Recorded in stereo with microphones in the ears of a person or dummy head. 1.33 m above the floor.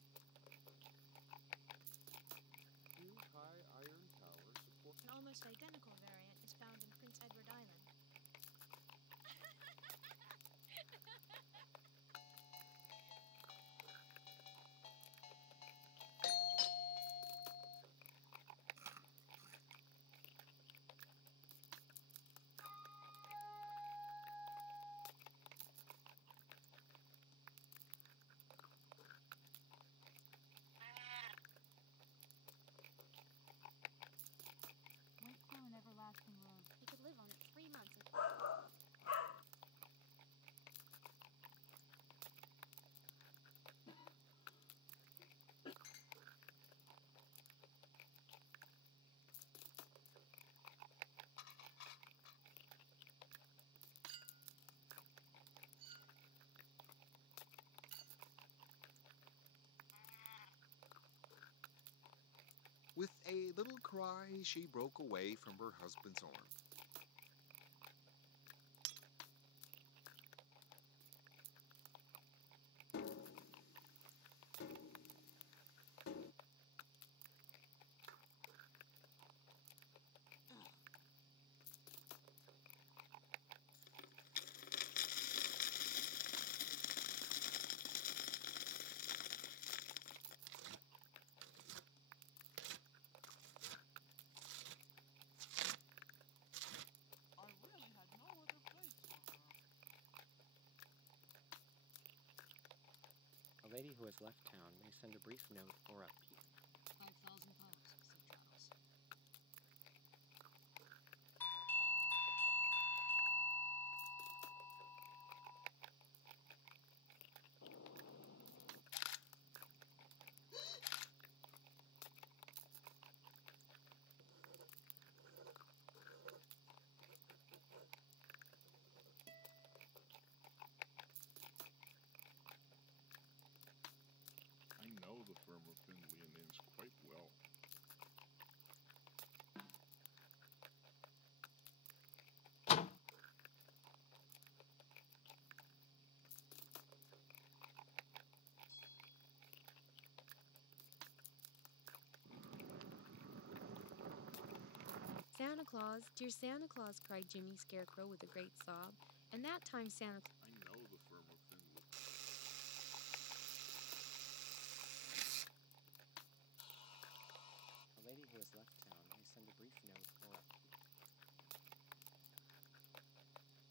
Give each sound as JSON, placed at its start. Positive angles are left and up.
{"t": 3.0, "sound": "a man speaking", "side_deg": -40}
{"t": 5.0, "sound": "a woman speaking", "side_deg": -75}
{"t": 9.2, "sound": "laughter", "side_deg": -45}
{"t": 12.1, "sound": "a ringtone", "side_deg": 40}
{"t": 16.2, "sound": "a doorbell", "side_deg": 55}
{"t": 18.8, "sound": "chewing", "side_deg": -15}
{"t": 22.6, "sound": "a flute", "side_deg": -5}
{"t": 30.8, "sound": "a cat meowing", "side_deg": -35}
{"t": 35.2, "sound": "a woman speaking", "side_deg": 15}
{"t": 36.8, "sound": "a woman speaking", "side_deg": -70}
{"t": 38.1, "sound": "a shout", "side_deg": 70}
{"t": 43.9, "sound": "a cough", "side_deg": 30}
{"t": 45.8, "sound": "a clink", "side_deg": 70}
{"t": 51.4, "sound": "dishes clattering", "side_deg": 75}
{"t": 54.1, "sound": "a clink", "side_deg": -30}
{"t": 59.9, "sound": "a cat meowing", "side_deg": 50}
{"t": 63.0, "sound": "a man speaking", "side_deg": 75}
{"t": 68.8, "sound": "breaking glass", "side_deg": -65}
{"t": 72.9, "sound": "tapping", "side_deg": 60}
{"t": 78.0, "sound": "a clap", "side_deg": -70}
{"t": 80.5, "sound": "a gasp", "side_deg": 20}
{"t": 83.7, "sound": "a dropped coin", "side_deg": 55}
{"t": 90.5, "sound": "tearing paper", "side_deg": -65}
{"t": 97.4, "sound": "a woman speaking", "side_deg": 30}
{"t": 103.6, "sound": "a man speaking", "side_deg": -10}
{"t": 107.0, "sound": "a man speaking", "side_deg": 65}
{"t": 111.4, "sound": "a doorbell", "side_deg": 15}
{"t": 117.6, "sound": "a gunshot", "side_deg": 75}
{"t": 118.9, "sound": "a camera shutter", "side_deg": 70}
{"t": 120.5, "sound": "a gasp", "side_deg": 30}
{"t": 124.2, "sound": "writing", "side_deg": -75}
{"t": 129.3, "sound": "a guitar", "side_deg": -35}
{"t": 134.8, "sound": "a man speaking", "side_deg": -10}
{"t": 139.6, "sound": "a snare drum", "side_deg": -5}
{"t": 142.7, "sound": "a door slam", "side_deg": 45}
{"t": 148.7, "sound": "a bell", "side_deg": 15}
{"t": 152.2, "sound": "snoring", "side_deg": -60}
{"t": 155.3, "sound": "a woman speaking", "side_deg": 70}
{"t": 160.4, "sound": "a man speaking", "side_deg": 85}
{"t": 161.9, "sound": "a buzzer", "side_deg": -70}
{"t": 166.6, "sound": "sawing", "side_deg": 35}
{"t": 168.0, "sound": "a man speaking", "side_deg": 20}